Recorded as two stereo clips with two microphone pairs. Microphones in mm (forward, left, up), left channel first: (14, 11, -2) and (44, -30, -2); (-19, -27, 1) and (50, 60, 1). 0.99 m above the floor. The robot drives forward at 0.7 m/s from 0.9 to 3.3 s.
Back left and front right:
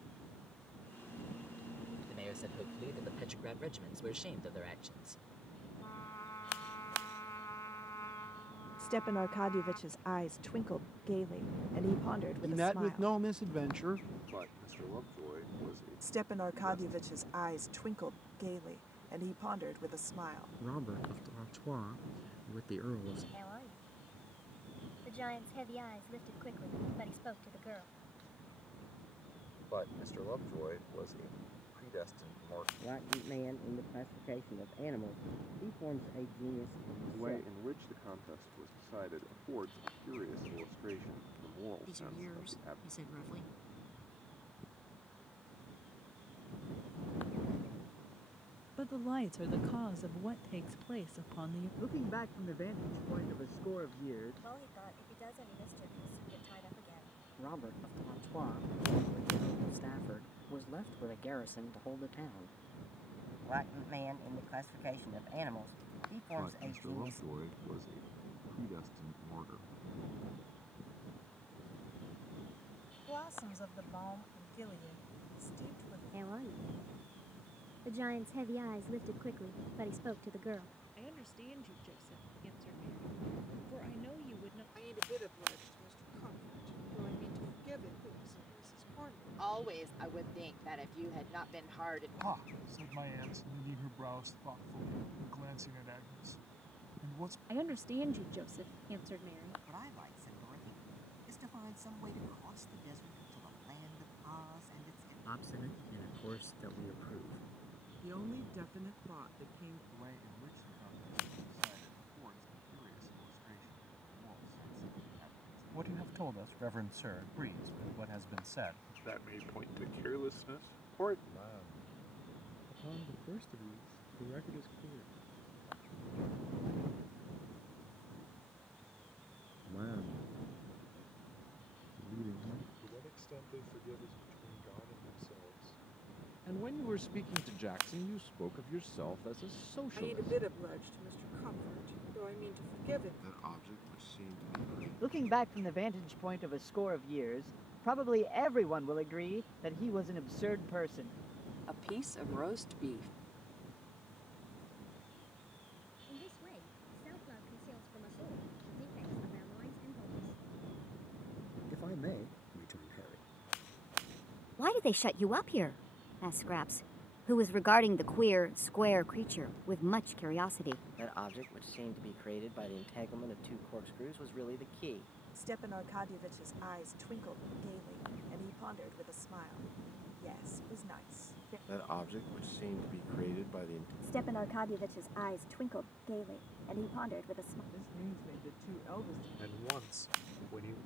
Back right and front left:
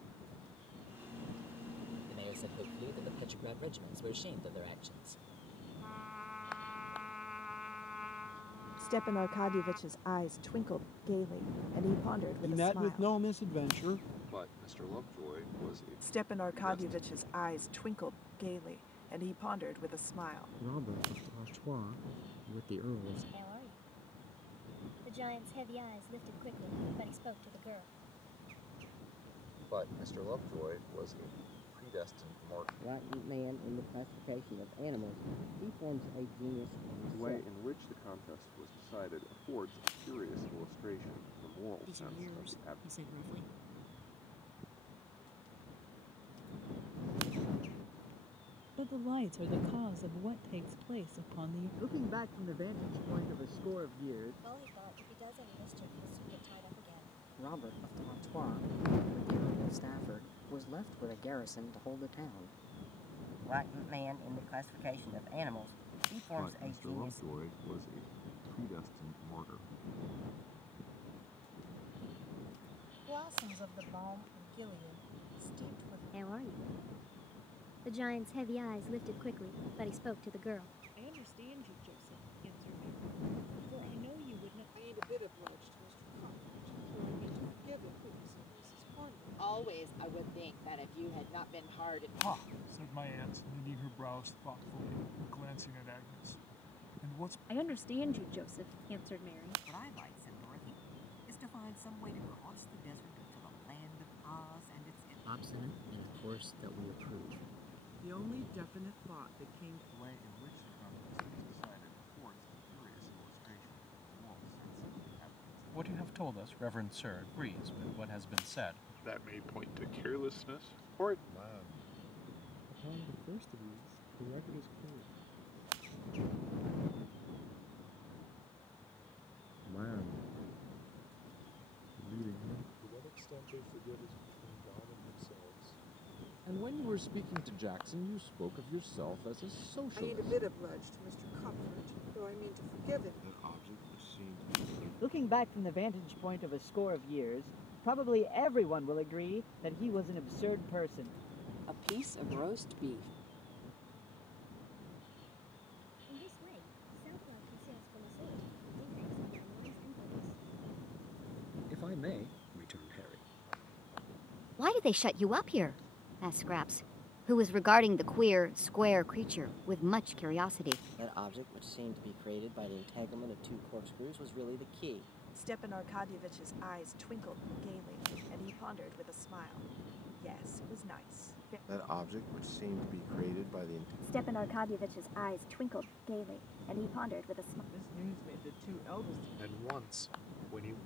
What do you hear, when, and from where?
2.1 s a man speaking: 20° left
5.8 s a trumpet: 135° left
8.8 s a woman speaking: 165° right
12.4 s a man speaking: 125° right
14.3 s a man speaking: 35° right
16.0 s a woman speaking: 55° right
20.6 s a man speaking: 35° left
23.3 s a woman speaking: 60° left
29.7 s a man speaking: 105° left
32.8 s a man speaking: 90° left
37.1 s a man speaking: 70° right
41.9 s a woman speaking: 50° left
48.8 s a woman speaking: 40° left
51.8 s a man speaking: 100° left
54.4 s a woman speaking: 80° left
57.4 s a man speaking: 175° left
63.5 s a man speaking: 20° right
66.4 s a man speaking: 65° right
73.1 s a woman speaking: 95° left
76.1 s a woman speaking: 30° right
81.0 s a woman speaking: 45° left
84.8 s a woman speaking: 40° left
89.4 s a woman speaking: 135° right
92.2 s a man speaking: 60° right
97.5 s a woman speaking: 60° right
99.7 s a man speaking: 55° right
105.2 s a man speaking: 95° left
108.0 s a woman speaking: 20° right
109.9 s a man speaking: 65° right
115.7 s a man speaking: 40° right
119.0 s a man speaking: 150° left
121.3 s a man speaking: 140° left
122.7 s a man speaking: 55° left
129.7 s a man speaking: 55° right
132.8 s a man speaking: 165° right
136.5 s a man speaking: 65° left
140.0 s a woman speaking: 10° right
143.2 s a man speaking: 45° left
145.0 s a man speaking: 150° right
151.7 s a woman speaking: 30° left
156.1 s a man speaking: 50° left
161.7 s a man speaking: 135° left
164.6 s a woman speaking: 120° left
171.0 s a man speaking: 70° left
175.3 s a woman speaking: 30° right
181.7 s a man speaking: 105° left
184.0 s a woman speaking: 155° left
187.7 s a woman speaking: 145° left
189.4 s a man speaking: 145° left